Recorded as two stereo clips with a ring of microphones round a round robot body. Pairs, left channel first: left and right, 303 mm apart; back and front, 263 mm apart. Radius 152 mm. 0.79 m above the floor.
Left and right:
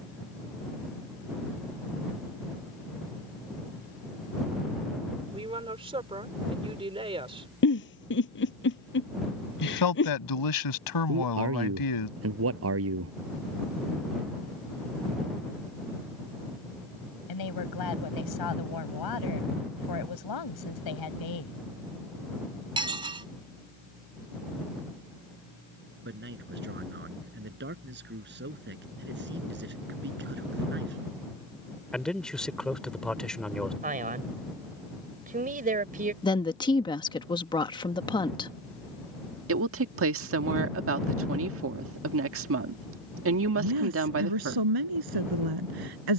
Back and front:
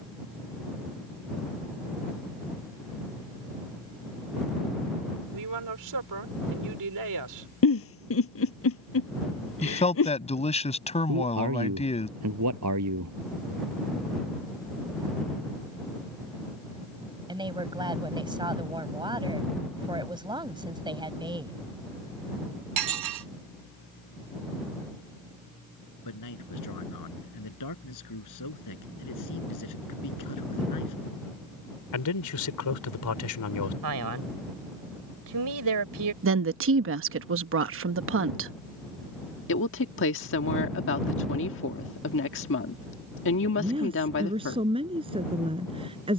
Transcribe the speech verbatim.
We want our supper, and you delay us. He felt that delicious turmoil of ideas. And what are you? And they were glad when they saw the warm water, for it was long since they had bathed. But night was drawing on, and the darkness grew so thick that it seemed as if it could be cut with a knife. And didn't you sit close to the partition on yours? Ion. To me there appeared... Then the tea basket was brought from the punt. It will take place somewhere about the twenty-fourth of next month, and you must yes, come down by the first. There were so many, said the lad, as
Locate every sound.
5.3 s a woman speaking: 15° right
7.6 s a giggle: 145° left
9.6 s a man speaking: 115° left
11.1 s a man speaking: 45° right
17.3 s a woman speaking: 75° left
22.8 s dishes clattering: 15° right
26.1 s a man speaking: 145° right
31.9 s a man speaking: straight behind
33.8 s a man speaking: 25° right
36.2 s a woman speaking: 20° left
39.5 s a woman speaking: 135° right
43.6 s a woman speaking: 75° right